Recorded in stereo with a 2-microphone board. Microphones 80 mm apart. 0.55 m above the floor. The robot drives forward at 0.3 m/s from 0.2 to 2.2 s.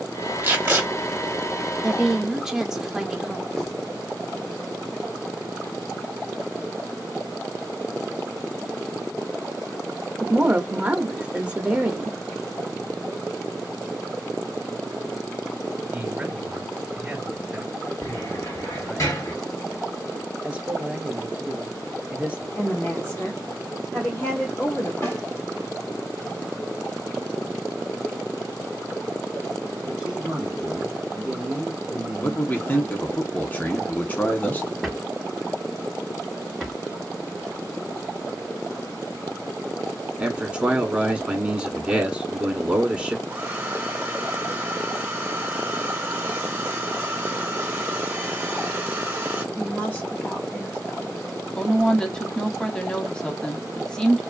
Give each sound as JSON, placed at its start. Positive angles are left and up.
{"t": 0.4, "sound": "tape being pulled", "side_deg": -30, "distance_m": 1.2}
{"t": 1.8, "sound": "a woman speaking", "side_deg": -10, "distance_m": 0.7}
{"t": 3.6, "sound": "writing", "side_deg": 5, "distance_m": 1.6}
{"t": 10.2, "sound": "a woman speaking", "side_deg": -20, "distance_m": 0.7}
{"t": 15.9, "sound": "a man speaking", "side_deg": -15, "distance_m": 2.5}
{"t": 18.0, "sound": "a cupboard door", "side_deg": 45, "distance_m": 1.8}
{"t": 20.4, "sound": "a man speaking", "side_deg": -20, "distance_m": 1.2}
{"t": 22.6, "sound": "a woman speaking", "side_deg": 25, "distance_m": 1.1}
{"t": 25.0, "sound": "a snare drum", "side_deg": 35, "distance_m": 1.0}
{"t": 29.9, "sound": "a man speaking", "side_deg": -20, "distance_m": 1.9}
{"t": 32.2, "sound": "a man speaking", "side_deg": 20, "distance_m": 0.8}
{"t": 34.8, "sound": "a drawer", "side_deg": 0, "distance_m": 1.2}
{"t": 40.2, "sound": "a man speaking", "side_deg": -20, "distance_m": 0.8}
{"t": 43.3, "sound": "a hair dryer", "side_deg": -30, "distance_m": 0.8}
{"t": 49.5, "sound": "a woman speaking", "side_deg": 20, "distance_m": 1.0}
{"t": 51.6, "sound": "a woman speaking", "side_deg": 10, "distance_m": 0.6}